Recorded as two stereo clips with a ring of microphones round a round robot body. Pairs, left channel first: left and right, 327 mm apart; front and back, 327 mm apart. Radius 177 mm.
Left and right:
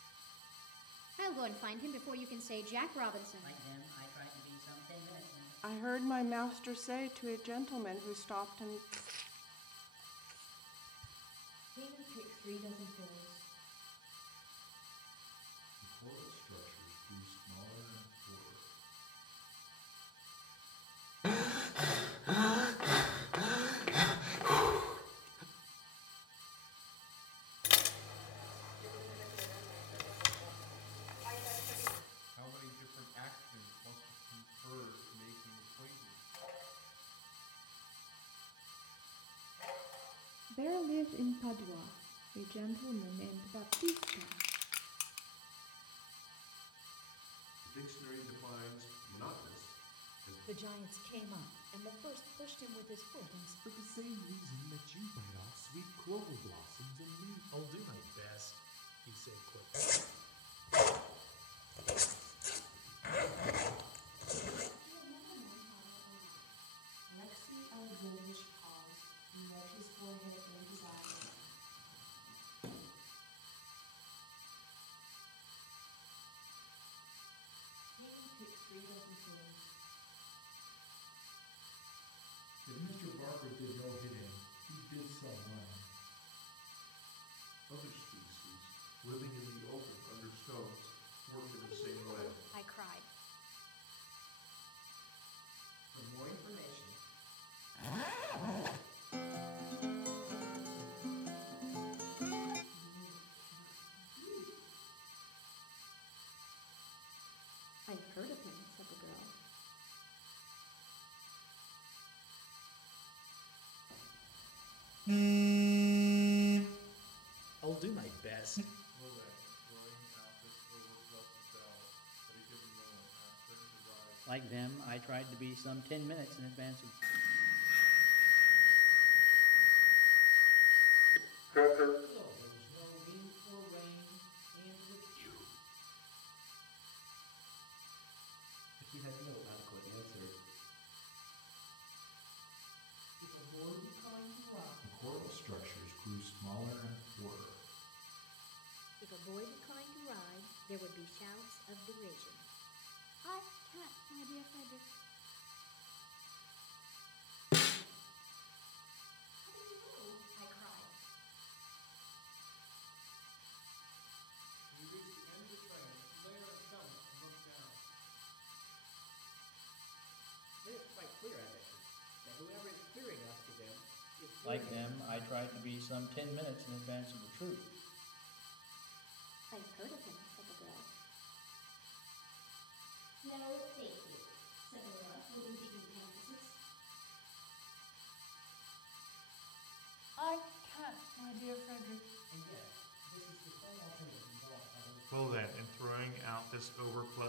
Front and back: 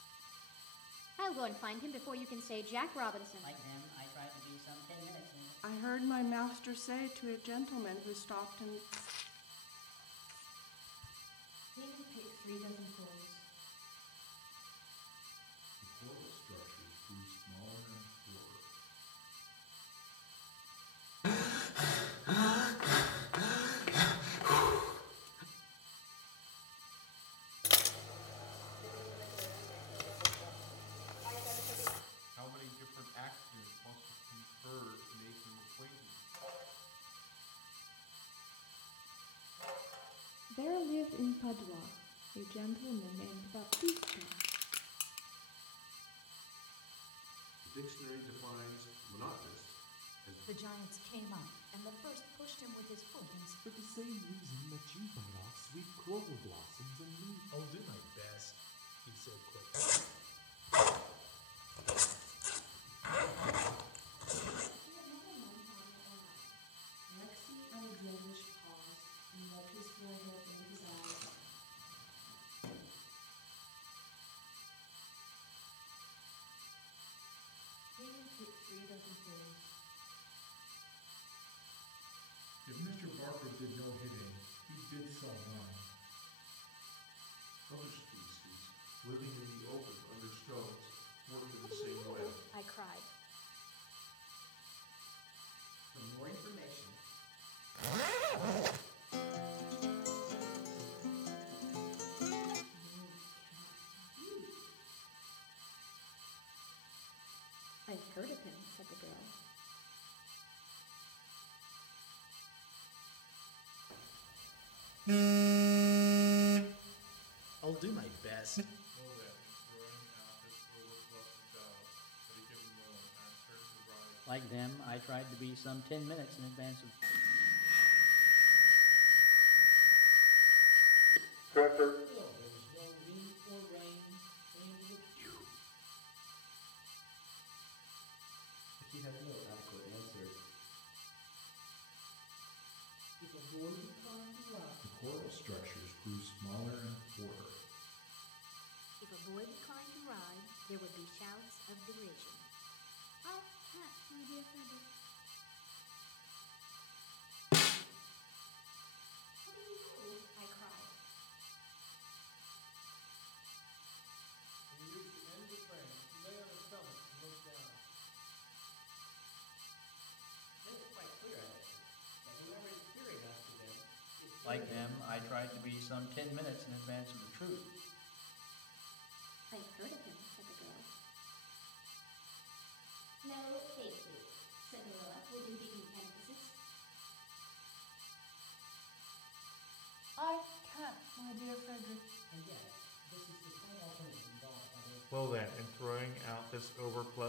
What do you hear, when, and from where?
1.2 s a woman speaking: 80° right, 0.7 m
3.4 s a man speaking: 150° right, 2.5 m
5.6 s a woman speaking: 5° right, 0.9 m
8.9 s a splash: 25° right, 0.7 m
11.8 s a woman speaking: 30° right, 2.5 m
15.8 s a man speaking: 100° right, 4 m
21.2 s breathing: 5° right, 1.4 m
27.6 s dishes clattering: 80° left, 1.4 m
32.4 s a man speaking: 155° right, 2 m
36.3 s dishes clattering: 115° left, 2.5 m
40.5 s a woman speaking: 50° right, 0.7 m
43.7 s crushing: 75° left, 0.9 m
47.6 s a man speaking: 145° left, 3.5 m
50.5 s a woman speaking: 25° right, 1.5 m
53.6 s a man speaking: 125° right, 0.9 m
57.5 s a man speaking: 55° right, 1.4 m
59.7 s a zipper: 30° left, 1.8 m
64.8 s a woman speaking: 145° right, 7 m
67.1 s a woman speaking: 115° right, 5 m
70.8 s chewing: 140° left, 5 m
72.6 s a thud: 15° right, 1.9 m
78.0 s a woman speaking: 90° right, 8 m
82.7 s a man speaking: 140° left, 6.5 m
87.7 s a man speaking: 175° left, 6.5 m
91.6 s a woman speaking: 75° left, 1.1 m
95.9 s a man speaking: 125° right, 4 m
97.8 s a zipper: 175° left, 0.5 m
99.1 s a guitar: 5° right, 0.7 m
102.7 s a woman speaking: 165° left, 5 m
107.9 s a woman speaking: 50° left, 1.3 m
113.9 s a phone buzzing: 165° right, 0.8 m
117.6 s a man speaking: 35° left, 1.3 m
118.9 s a man speaking: 170° right, 5.5 m
124.3 s a man speaking: 60° right, 0.8 m
127.0 s an alarm: 65° left, 1.4 m
132.0 s a man speaking: 140° right, 8 m
135.2 s whispering: 70° left, 0.7 m
138.8 s a man speaking: 60° right, 3 m
143.2 s a woman speaking: 120° right, 8.5 m
144.8 s a man speaking: 120° right, 3.5 m
149.0 s a woman speaking: 30° left, 1.2 m
153.2 s a woman speaking: 5° left, 0.9 m
157.5 s a snare drum: 30° left, 0.6 m
159.4 s a woman speaking: 140° right, 2.5 m
164.7 s a man speaking: 95° right, 2.5 m
170.6 s a man speaking: 30° right, 4 m
174.4 s a man speaking: 20° right, 2 m
179.5 s a woman speaking: 170° left, 1.3 m
183.2 s a woman speaking: 170° right, 5.5 m
190.2 s a woman speaking: 110° left, 2 m
192.3 s a man speaking: 80° right, 8.5 m
195.1 s a man speaking: 80° right, 1.2 m